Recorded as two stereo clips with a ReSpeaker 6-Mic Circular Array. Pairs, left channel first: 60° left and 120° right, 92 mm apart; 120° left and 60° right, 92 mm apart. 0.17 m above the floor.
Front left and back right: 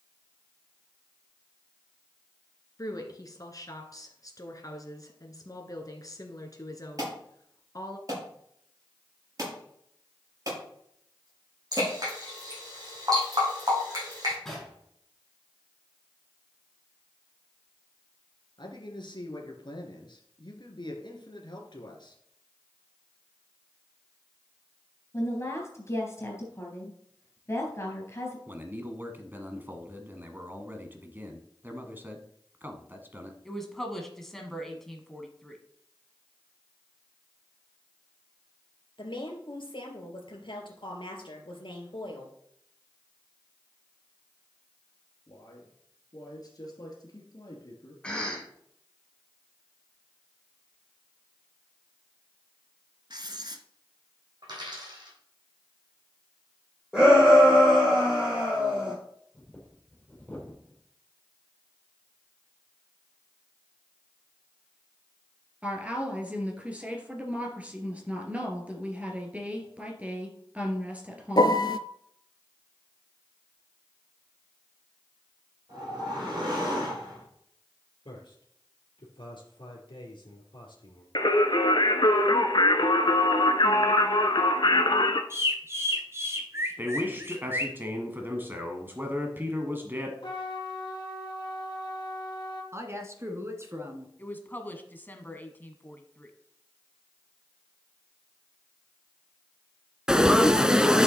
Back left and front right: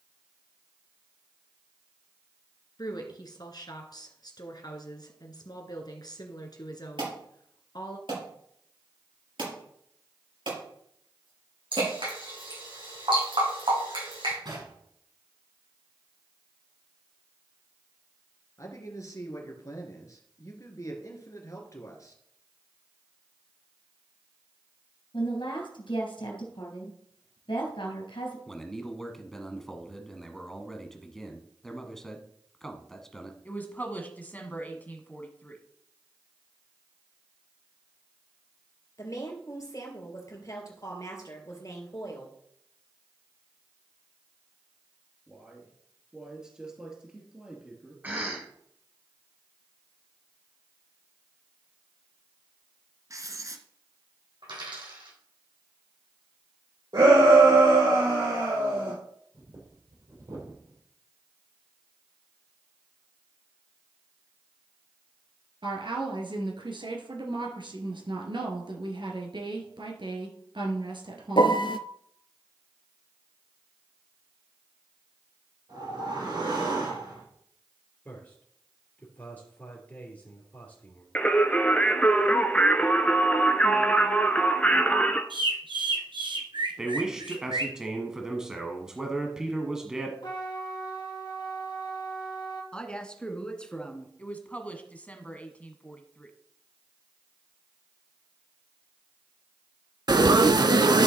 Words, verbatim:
Through it he saw shops, storehouses, and small buildings similar to his own, all I begin to see what your plan is. You could be of infinite help to us. When the last guest had departed, Beth got her cousin. When the needlework had been unfolded and they were all ready to begin, their mother said, "Come, that's done it." It was published December eighteen forty-three. The man whom Samuel was compelled to call master was named Hoyle. Why? Why, it's just like sticky flypaper. Our allies in the crusade for democracy must not know that we had a day-by-day unrest at home. First, to fast five days in the fasting room. They wished to ascertain for themselves whether Peter was dead. I'd ask her who it's from. It was published December eighteen forty-three.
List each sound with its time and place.
2.8 s a woman speaking: 95° left, 2 m
7.0 s an alarm: 75° right, 6 m
11.7 s dripping: 75° right, 5.5 m
14.4 s knocking: 25° right, 6 m
18.6 s a man speaking: 75° left, 2.5 m
25.1 s a woman speaking: 115° left, 3 m
28.5 s a man speaking: 160° right, 1.3 m
33.5 s a woman speaking: 140° left, 1.4 m
39.0 s a woman speaking: 70° left, 3 m
45.3 s a man speaking: 20° left, 2.5 m
48.0 s a cough: 10° right, 1.7 m
53.1 s writing: 100° right, 1.2 m
54.4 s a dropped coin: 85° right, 4.5 m
56.9 s a shout: 35° right, 4 m
59.3 s breathing: 20° right, 4 m
65.6 s a woman speaking: 45° right, 2.5 m
71.4 s a piano: 95° left, 0.6 m
75.7 s a whoosh: 85° right, 6.5 m
78.0 s a man speaking: 50° left, 2.5 m
81.2 s singing: 45° left, 1.0 m
85.3 s a bird: 65° right, 1.8 m
86.8 s a man speaking: 130° right, 1.4 m
90.2 s a trumpet: 90° left, 3.5 m
92.7 s a woman speaking: 165° right, 1.5 m
94.2 s a woman speaking: 75° left, 1.2 m
100.1 s frying: 40° right, 0.5 m